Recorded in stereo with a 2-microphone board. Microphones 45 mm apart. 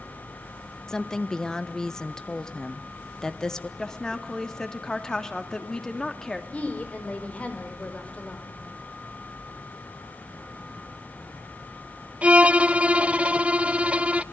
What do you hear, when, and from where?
0.9 s a woman speaking: 15° left (ahead or behind), 1.5 m
3.8 s a woman speaking: 15° left (ahead or behind), 2.5 m
6.5 s a woman speaking: 30° left (ahead or behind), 4.5 m
12.2 s a violin: 30° right (ahead or behind), 0.5 m